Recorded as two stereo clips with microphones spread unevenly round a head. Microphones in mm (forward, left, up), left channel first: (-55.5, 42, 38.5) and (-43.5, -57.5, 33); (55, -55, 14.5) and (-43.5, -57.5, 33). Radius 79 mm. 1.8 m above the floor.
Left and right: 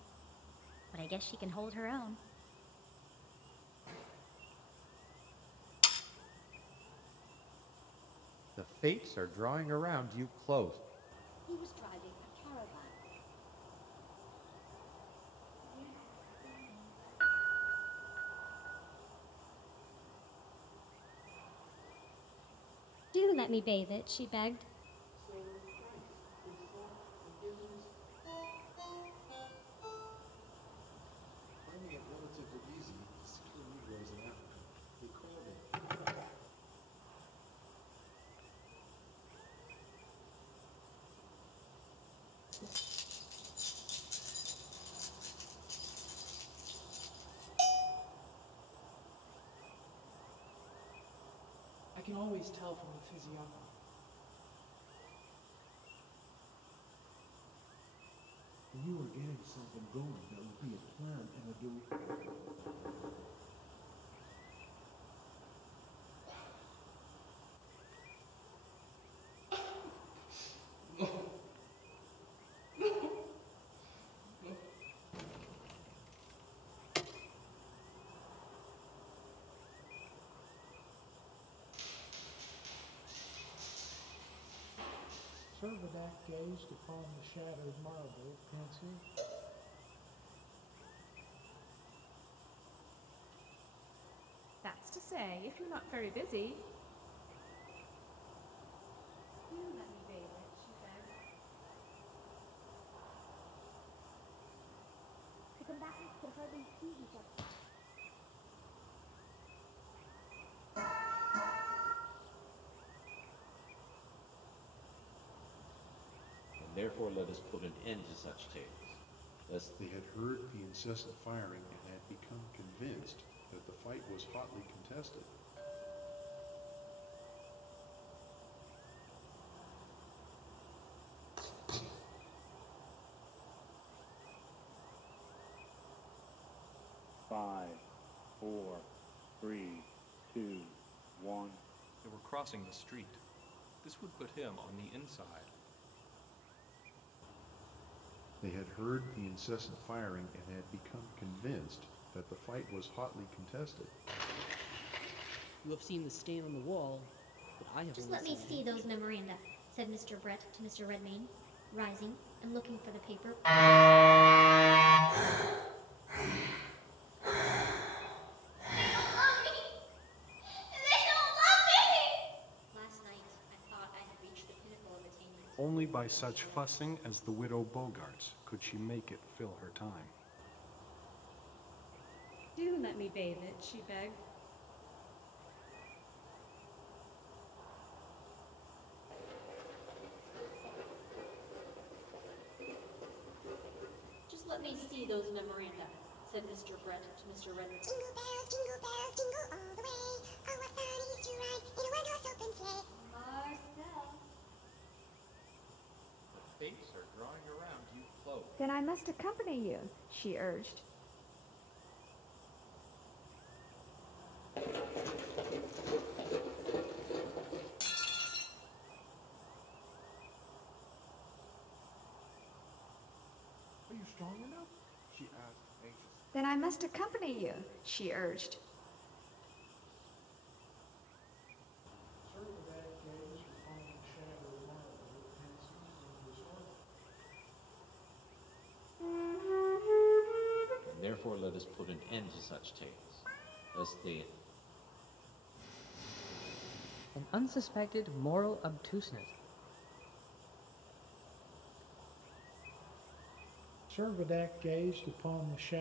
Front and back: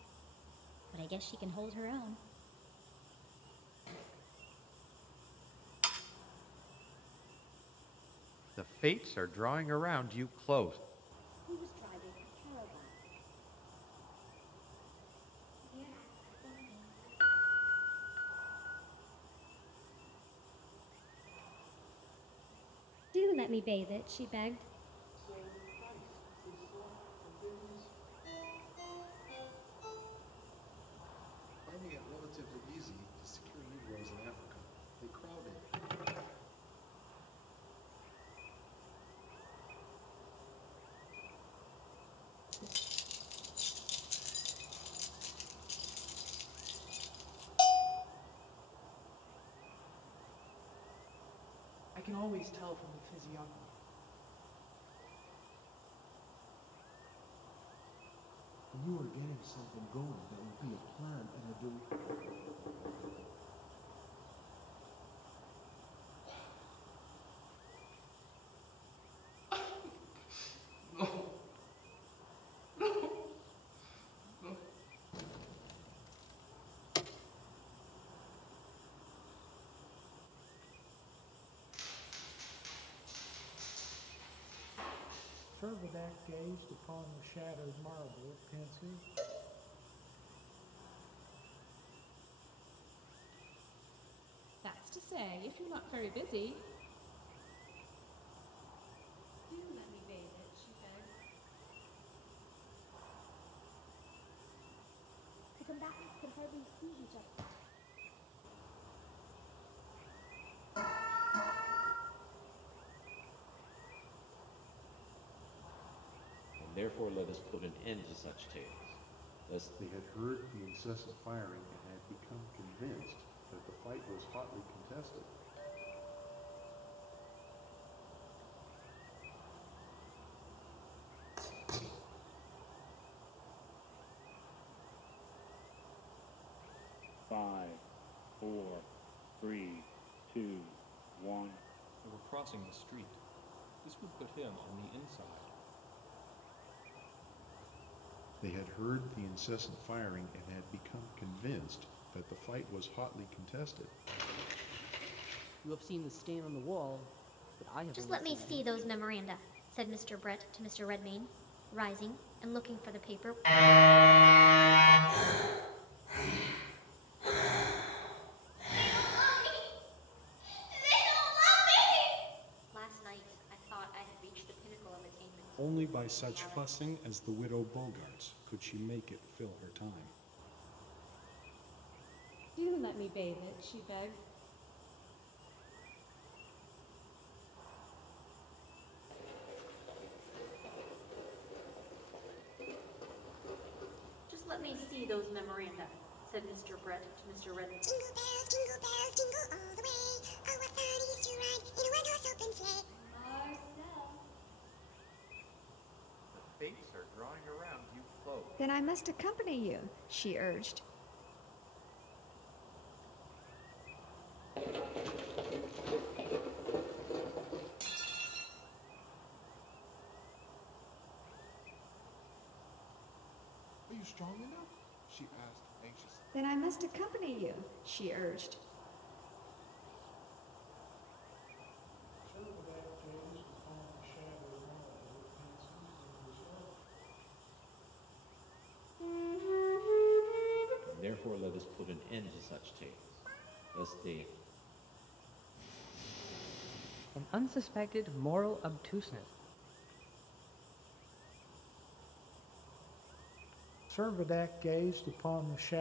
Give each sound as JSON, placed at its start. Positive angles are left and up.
{"t": 0.9, "sound": "a woman speaking", "azimuth_deg": 170, "distance_m": 0.9}
{"t": 3.9, "sound": "a thud", "azimuth_deg": -10, "distance_m": 7.5}
{"t": 5.8, "sound": "sawing", "azimuth_deg": 110, "distance_m": 0.7}
{"t": 8.6, "sound": "a man speaking", "azimuth_deg": -85, "distance_m": 0.7}
{"t": 11.5, "sound": "a woman speaking", "azimuth_deg": 130, "distance_m": 2.0}
{"t": 15.6, "sound": "a woman speaking", "azimuth_deg": -80, "distance_m": 5.5}
{"t": 17.2, "sound": "a piano", "azimuth_deg": 5, "distance_m": 2.5}
{"t": 23.1, "sound": "a woman speaking", "azimuth_deg": 135, "distance_m": 0.6}
{"t": 25.2, "sound": "a woman speaking", "azimuth_deg": -30, "distance_m": 6.0}
{"t": 28.2, "sound": "a ringtone", "azimuth_deg": 30, "distance_m": 8.5}
{"t": 31.7, "sound": "a man speaking", "azimuth_deg": -90, "distance_m": 5.0}
{"t": 35.7, "sound": "knocking", "azimuth_deg": -150, "distance_m": 4.0}
{"t": 42.5, "sound": "keys jangling", "azimuth_deg": 30, "distance_m": 1.3}
{"t": 47.6, "sound": "a bell", "azimuth_deg": -40, "distance_m": 1.1}
{"t": 52.0, "sound": "a woman speaking", "azimuth_deg": -110, "distance_m": 3.5}
{"t": 58.7, "sound": "a man speaking", "azimuth_deg": -40, "distance_m": 2.0}
{"t": 61.9, "sound": "knocking", "azimuth_deg": 0, "distance_m": 6.0}
{"t": 66.2, "sound": "whispering", "azimuth_deg": -20, "distance_m": 8.5}
{"t": 69.5, "sound": "crying", "azimuth_deg": -80, "distance_m": 5.0}
{"t": 75.1, "sound": "keys jangling", "azimuth_deg": 20, "distance_m": 0.9}
{"t": 81.7, "sound": "footsteps", "azimuth_deg": -95, "distance_m": 7.0}
{"t": 85.5, "sound": "a man speaking", "azimuth_deg": -125, "distance_m": 1.6}
{"t": 89.2, "sound": "a cowbell", "azimuth_deg": -100, "distance_m": 6.5}
{"t": 94.6, "sound": "a woman speaking", "azimuth_deg": -150, "distance_m": 1.8}
{"t": 99.5, "sound": "a woman speaking", "azimuth_deg": -5, "distance_m": 4.5}
{"t": 105.6, "sound": "a woman speaking", "azimuth_deg": -10, "distance_m": 1.2}
{"t": 107.4, "sound": "a gunshot", "azimuth_deg": 125, "distance_m": 0.8}
{"t": 110.8, "sound": "an alarm", "azimuth_deg": -35, "distance_m": 4.5}
{"t": 116.6, "sound": "a man speaking", "azimuth_deg": 50, "distance_m": 2.0}
{"t": 119.8, "sound": "a man speaking", "azimuth_deg": 105, "distance_m": 1.9}
{"t": 125.6, "sound": "a clink", "azimuth_deg": 5, "distance_m": 7.0}
{"t": 131.4, "sound": "writing", "azimuth_deg": -120, "distance_m": 4.5}
{"t": 137.3, "sound": "a man speaking", "azimuth_deg": 10, "distance_m": 0.5}
{"t": 142.0, "sound": "a man speaking", "azimuth_deg": -170, "distance_m": 2.0}
{"t": 148.4, "sound": "a man speaking", "azimuth_deg": 10, "distance_m": 1.3}
{"t": 154.1, "sound": "crumpling", "azimuth_deg": 20, "distance_m": 8.5}
{"t": 155.6, "sound": "a woman speaking", "azimuth_deg": 95, "distance_m": 0.6}
{"t": 157.9, "sound": "a woman speaking", "azimuth_deg": -80, "distance_m": 2.0}
{"t": 163.4, "sound": "a car horn", "azimuth_deg": 25, "distance_m": 7.5}
{"t": 165.1, "sound": "a gasp", "azimuth_deg": -15, "distance_m": 7.5}
{"t": 168.7, "sound": "crying", "azimuth_deg": 20, "distance_m": 9.0}
{"t": 172.7, "sound": "a woman speaking", "azimuth_deg": -75, "distance_m": 5.0}
{"t": 175.6, "sound": "a man speaking", "azimuth_deg": 170, "distance_m": 1.4}
{"t": 182.6, "sound": "a woman speaking", "azimuth_deg": 65, "distance_m": 1.3}
{"t": 189.1, "sound": "running footsteps", "azimuth_deg": 0, "distance_m": 8.0}
{"t": 194.3, "sound": "a woman speaking", "azimuth_deg": -105, "distance_m": 6.5}
{"t": 197.8, "sound": "singing", "azimuth_deg": 10, "distance_m": 0.5}
{"t": 202.9, "sound": "a woman speaking", "azimuth_deg": 5, "distance_m": 5.5}
{"t": 206.3, "sound": "a man speaking", "azimuth_deg": -120, "distance_m": 3.0}
{"t": 208.6, "sound": "a woman speaking", "azimuth_deg": 20, "distance_m": 0.5}
{"t": 214.6, "sound": "running footsteps", "azimuth_deg": 140, "distance_m": 2.0}
{"t": 217.8, "sound": "dishes clattering", "azimuth_deg": 130, "distance_m": 2.0}
{"t": 223.9, "sound": "a man speaking", "azimuth_deg": -10, "distance_m": 1.5}
{"t": 226.3, "sound": "a woman speaking", "azimuth_deg": 175, "distance_m": 2.0}
{"t": 232.2, "sound": "a man speaking", "azimuth_deg": 30, "distance_m": 6.5}
{"t": 239.0, "sound": "a flute", "azimuth_deg": 30, "distance_m": 1.6}
{"t": 240.9, "sound": "a man speaking", "azimuth_deg": 135, "distance_m": 1.9}
{"t": 243.2, "sound": "a cat meowing", "azimuth_deg": 145, "distance_m": 1.3}
{"t": 245.5, "sound": "an explosion", "azimuth_deg": 25, "distance_m": 4.0}
{"t": 247.2, "sound": "a man speaking", "azimuth_deg": 110, "distance_m": 0.6}
{"t": 253.9, "sound": "a man speaking", "azimuth_deg": -60, "distance_m": 1.4}